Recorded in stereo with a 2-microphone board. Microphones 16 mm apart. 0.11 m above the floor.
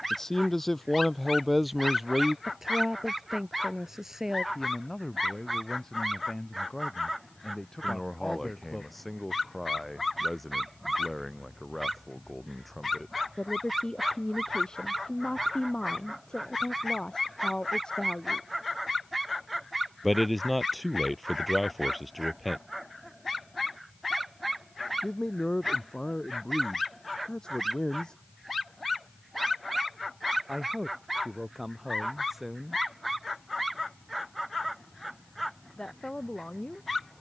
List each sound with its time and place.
0.1 s a man speaking: 30° left (ahead or behind); by 2.4 s 15° right (ahead or behind)
2.5 s a woman speaking: 25° right (ahead or behind)
4.5 s a man speaking: 30° left (ahead or behind)
7.8 s a man speaking: 5° left (ahead or behind)
13.4 s a woman speaking: 60° left (ahead or behind)
20.0 s a man speaking: 5° left (ahead or behind)
25.0 s a man speaking: 50° left (ahead or behind)
30.5 s a man speaking: 20° right (ahead or behind)
35.8 s a woman speaking: 80° left